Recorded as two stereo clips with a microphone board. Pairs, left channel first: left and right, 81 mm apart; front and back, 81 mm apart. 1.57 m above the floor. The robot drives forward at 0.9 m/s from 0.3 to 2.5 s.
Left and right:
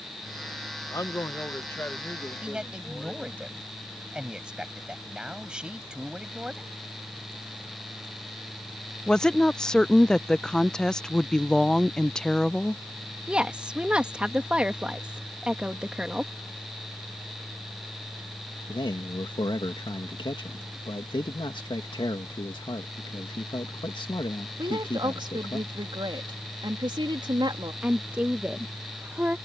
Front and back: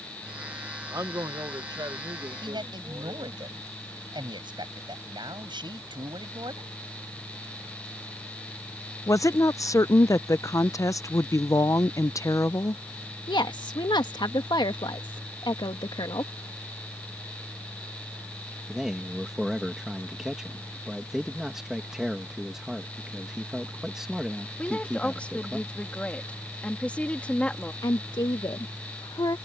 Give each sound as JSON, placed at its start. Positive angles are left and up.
{"t": 0.9, "sound": "a man speaking", "azimuth_deg": 135}
{"t": 2.4, "sound": "a man speaking", "azimuth_deg": -170}
{"t": 9.1, "sound": "a woman speaking", "azimuth_deg": 15}
{"t": 13.3, "sound": "a woman speaking", "azimuth_deg": -15}
{"t": 18.7, "sound": "a man speaking", "azimuth_deg": 95}
{"t": 24.6, "sound": "a woman speaking", "azimuth_deg": -75}
{"t": 27.8, "sound": "a woman speaking", "azimuth_deg": -20}